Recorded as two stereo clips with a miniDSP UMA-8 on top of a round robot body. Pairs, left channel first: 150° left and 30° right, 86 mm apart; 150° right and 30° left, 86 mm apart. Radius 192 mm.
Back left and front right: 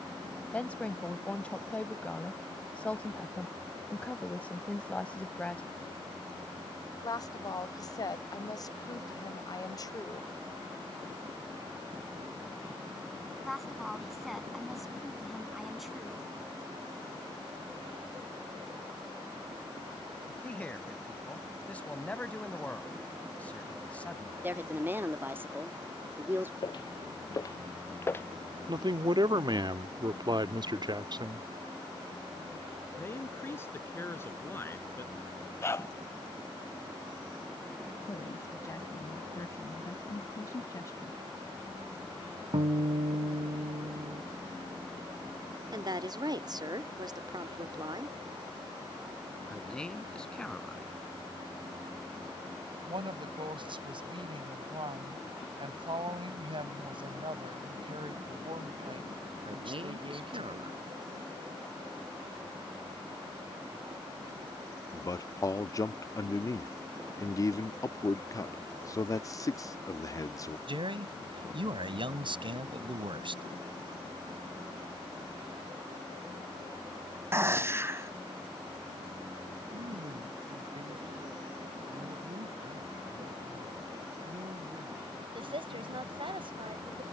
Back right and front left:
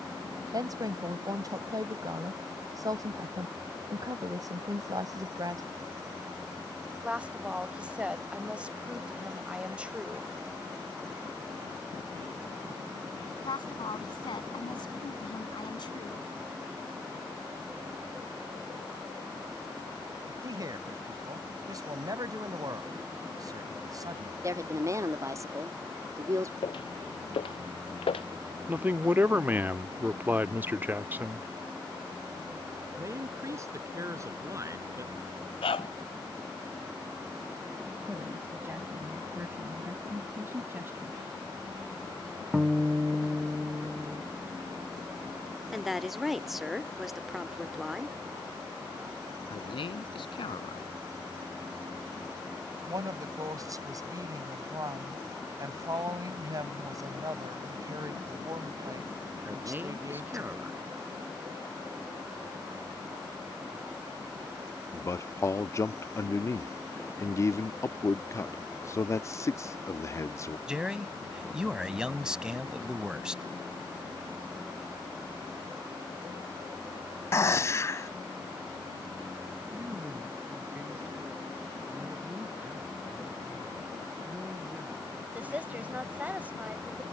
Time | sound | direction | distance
0.5 | a woman speaking | 75° left | ?
7.0 | a woman speaking | 105° left | ?
13.4 | a woman speaking | 120° right | ?
20.4 | a man speaking | 75° left | ?
24.4 | a woman speaking | 20° left | ?
26.6 | footsteps | 175° right | ?
28.7 | a man speaking | 35° right | ?
32.9 | a man speaking | 85° left | ?
35.6 | a dog barking | 150° right | ?
38.0 | a woman speaking | 95° left | ?
42.5 | a guitar | 50° right | ?
45.7 | a woman speaking | 55° right | ?
49.5 | a man speaking | 130° right | ?
52.9 | a woman speaking | 15° right | ?
59.5 | a man speaking | 35° right | ?
64.9 | a man speaking | 175° left | ?
70.7 | a man speaking | 50° right | ?
77.3 | a gunshot | 95° right | ?
79.7 | a man speaking | 40° right | ?
85.3 | a woman speaking | 40° right | ?